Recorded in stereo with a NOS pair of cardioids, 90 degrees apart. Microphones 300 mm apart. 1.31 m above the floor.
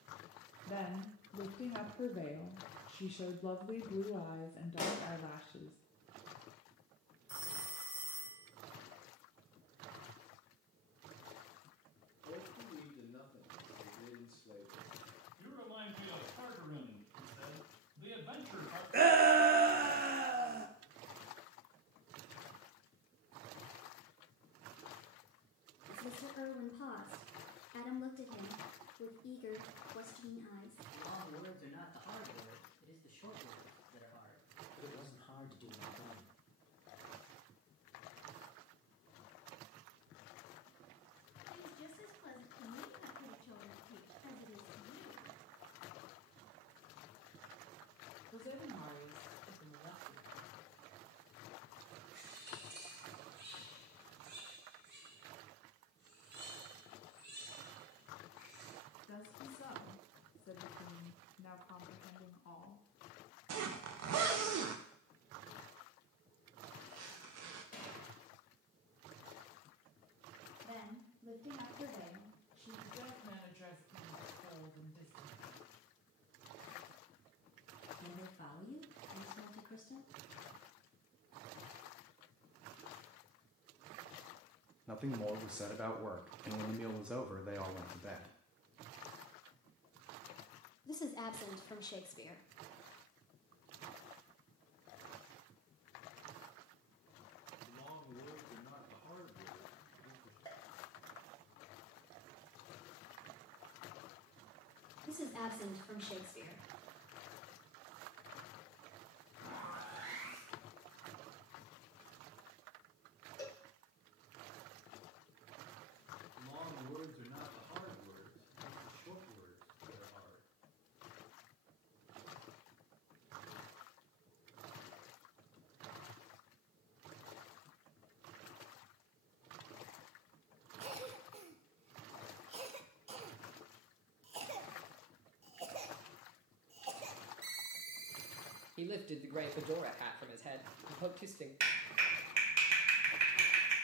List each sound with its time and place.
0.7 s a woman speaking: 20° left, 0.6 m
4.8 s a pop: 25° left, 0.9 m
7.3 s a phone ringing: 5° right, 1.3 m
12.2 s a man speaking: 30° left, 1.9 m
15.4 s a man speaking: 15° right, 2.5 m
18.9 s a shout: 30° right, 0.7 m
25.9 s a woman speaking: 40° left, 0.6 m
30.9 s a man speaking: 25° left, 1.8 m
34.8 s a man speaking: 15° left, 0.9 m
41.5 s a woman speaking: 40° left, 1.2 m
48.3 s a woman speaking: 10° left, 1.7 m
52.1 s a bird: 35° right, 1.3 m
59.1 s a woman speaking: 55° left, 1.0 m
63.5 s a zipper: 60° right, 0.6 m
67.7 s a gunshot: 30° left, 1.4 m
70.6 s a woman speaking: 20° right, 1.4 m
72.8 s a woman speaking: 5° left, 2 m
78.0 s a woman speaking: 25° left, 2.5 m
84.9 s a man speaking: 5° right, 0.5 m
90.9 s a woman speaking: 15° left, 0.6 m
97.7 s a man speaking: 30° left, 1.5 m
100.5 s a pop: 15° left, 1.1 m
105.0 s a woman speaking: 5° right, 2 m
109.4 s a zipper: 55° right, 1.3 m
113.4 s a cowbell: 10° left, 0.5 m
116.4 s a man speaking: 20° right, 2.5 m
130.8 s a cough: 20° right, 0.5 m
137.4 s a ringtone: 50° right, 0.8 m
138.8 s a man speaking: 25° right, 0.6 m
141.6 s a clap: 65° right, 1.2 m